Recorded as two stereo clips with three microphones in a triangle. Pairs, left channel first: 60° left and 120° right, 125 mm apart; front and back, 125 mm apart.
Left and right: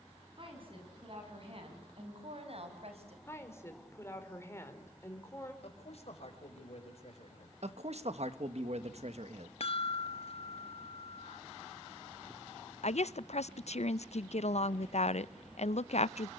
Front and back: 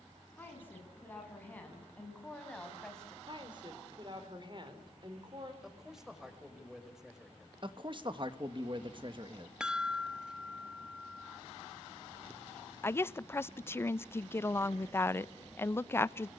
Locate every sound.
0.4 s a woman speaking: 75° right, 8 m; by 3.2 s 85° right, 5 m
3.3 s a woman speaking: 130° left, 4 m
5.6 s a man speaking: 95° left, 5 m
7.6 s a man speaking: 135° right, 1.8 m
9.6 s a chime: 95° left, 1.2 m
12.8 s a woman speaking: 70° left, 0.6 m